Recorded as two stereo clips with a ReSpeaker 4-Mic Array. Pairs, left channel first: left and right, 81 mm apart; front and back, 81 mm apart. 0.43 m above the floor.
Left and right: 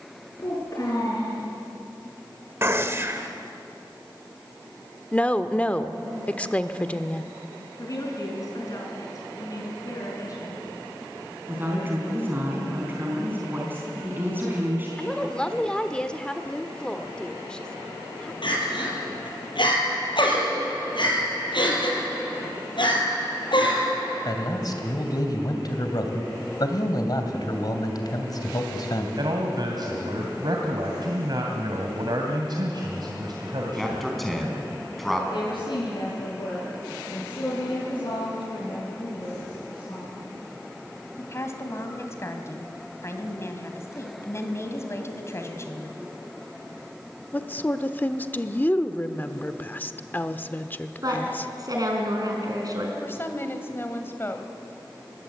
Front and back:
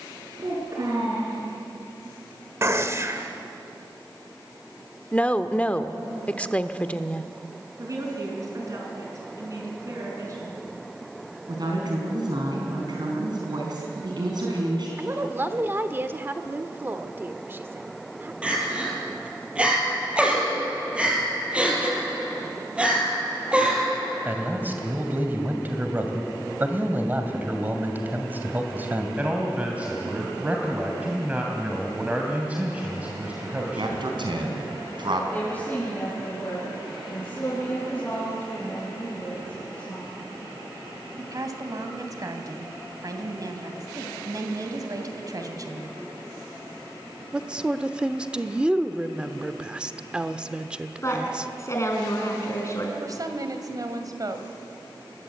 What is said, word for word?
No, no, exclaimed Virginia. The real fuse went out and made a clearer picture. Without a droop of his eye or a tremor in his voice, the answer hinged. And what a lovely idea to have a blue floor, dear, she said. At last, the old lady went to her brother, but he only laughed at her well-meant attempts to help his family. At all events, Edward, recollect, you do not know what are the intentions of Mister Hubbard. Chapter ten. Drop. They were seen everywhere, and Sylvia was always remembering this. He passed the Markham's garden, finding the man half asleep, and then made his way to the treasure chamber. What sort of things do you remember best? Alice ventured. Let's, said Eleanor after a short. For some minutes no one spoke.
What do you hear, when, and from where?
0.4 s a child speaking: 135° left, 5.5 m
2.6 s a gunshot: 140° right, 1.3 m
5.1 s a woman speaking: 45° left, 0.8 m
7.8 s a woman speaking: 135° left, 5.5 m
11.5 s a woman speaking: 155° right, 4 m
15.0 s a woman speaking: 155° left, 1.1 m
18.4 s crying: 105° left, 5 m
24.2 s a man speaking: 115° left, 2.5 m
29.2 s a man speaking: 110° right, 2 m
33.8 s a man speaking: straight behind, 4.5 m
35.3 s a woman speaking: 75° left, 6 m
41.2 s a woman speaking: 145° left, 2.5 m
47.3 s a woman speaking: 120° left, 0.8 m
51.0 s a woman speaking: 50° right, 4.5 m
53.0 s a woman speaking: 145° left, 2 m